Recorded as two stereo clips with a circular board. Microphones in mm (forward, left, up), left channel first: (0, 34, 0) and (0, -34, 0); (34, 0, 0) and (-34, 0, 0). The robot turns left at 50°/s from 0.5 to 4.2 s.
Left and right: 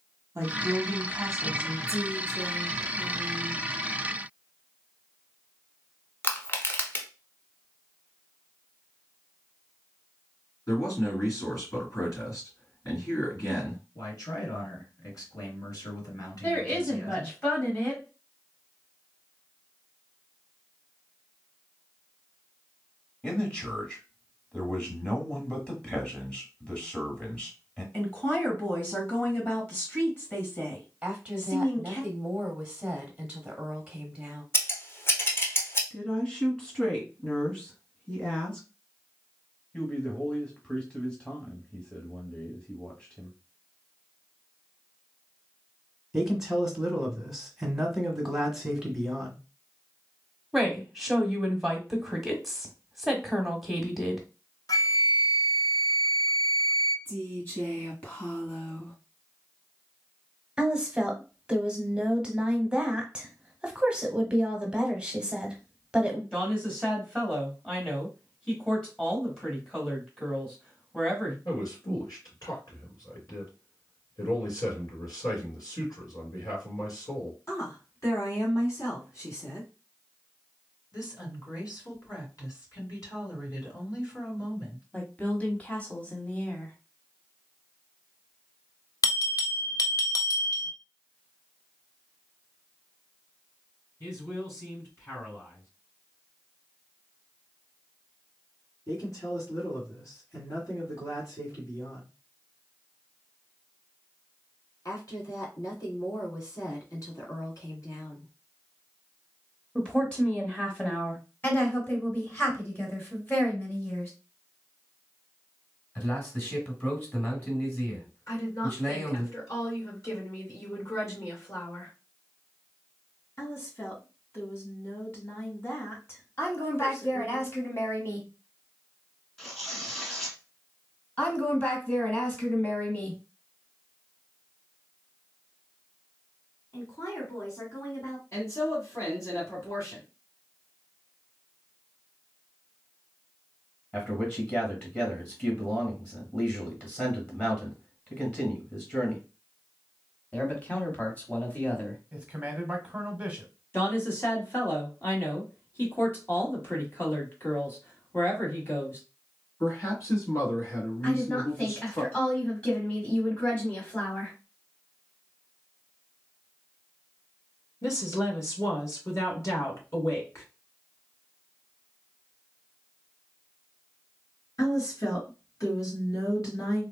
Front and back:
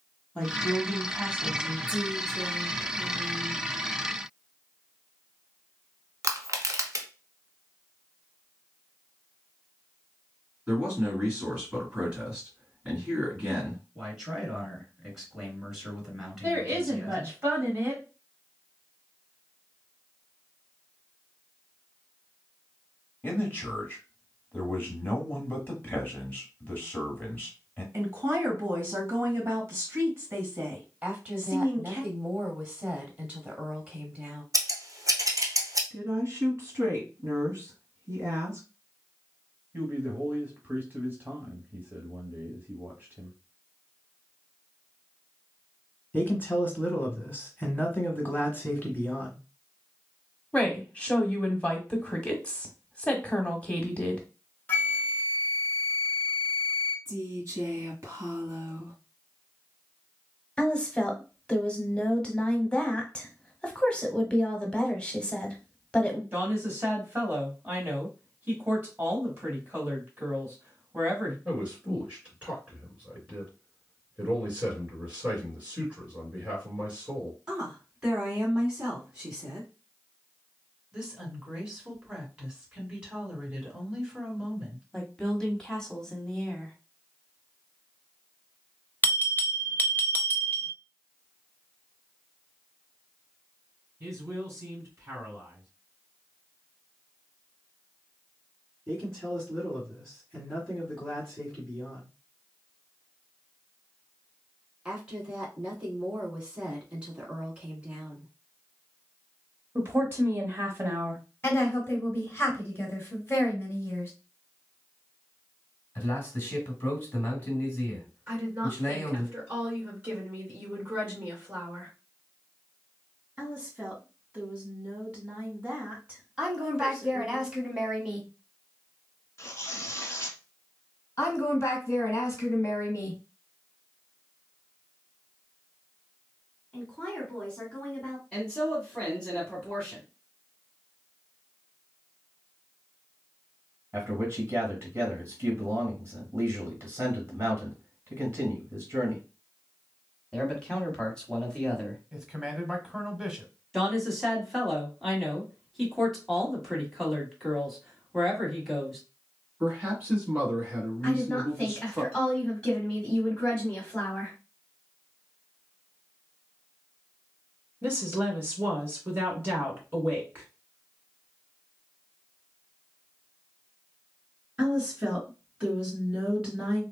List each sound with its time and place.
0.3 s a woman speaking: 70° right, 1.4 m; by 1.8 s 130° right, 1.4 m
1.9 s a woman speaking: 120° right, 2.5 m; by 3.7 s 150° left, 2.5 m
6.2 s crushing: 145° left, 0.9 m
10.7 s a man speaking: 105° left, 3 m
13.9 s a man speaking: 100° left, 2 m
16.4 s a woman speaking: 135° left, 2 m
23.2 s a man speaking: 30° left, 1.5 m
27.9 s a woman speaking: 140° left, 1.8 m
31.0 s a woman speaking: 140° right, 1.0 m
34.5 s scissors: 145° left, 0.8 m
35.9 s a woman speaking: 155° left, 1.8 m
39.7 s a man speaking: 150° left, 1.2 m
46.1 s a man speaking: 10° right, 1.3 m
50.5 s a woman speaking: 10° right, 1.1 m
54.7 s a flute: 65° left, 1.1 m
57.0 s a woman speaking: 145° left, 2.5 m
60.6 s a woman speaking: 45° right, 1.0 m
66.3 s a woman speaking: 145° left, 1.6 m
71.5 s a man speaking: 110° left, 3 m
77.5 s a woman speaking: 105° left, 2.5 m
80.9 s a woman speaking: 110° left, 3 m
84.9 s a woman speaking: 65° left, 1.0 m
89.0 s a bell: 60° left, 0.7 m
94.0 s a man speaking: 130° left, 3 m
98.9 s a man speaking: 100° left, 2 m
104.8 s a woman speaking: 105° left, 2 m
109.8 s a woman speaking: 150° left, 1.1 m
111.4 s a woman speaking: 45° left, 1.7 m
116.0 s a man speaking: 45° left, 1.9 m
118.3 s a woman speaking: 120° left, 3 m
123.4 s a woman speaking: 120° left, 1.8 m
126.4 s a woman speaking: 105° left, 1.3 m
129.4 s tearing paper: 10° left, 1.4 m
131.2 s a woman speaking: 30° left, 1.7 m
136.7 s a woman speaking: 70° left, 1.6 m
138.3 s a man speaking: 85° left, 2.0 m
143.9 s a man speaking: 140° left, 1.7 m
150.3 s a man speaking: 55° left, 1.2 m
152.1 s a man speaking: 115° right, 1.1 m
153.7 s a woman speaking: 90° left, 1.8 m
159.6 s a man speaking: 115° left, 2.5 m
161.0 s a woman speaking: 50° left, 1.3 m
167.8 s a woman speaking: 120° left, 2.0 m
174.6 s a woman speaking: 110° left, 2.5 m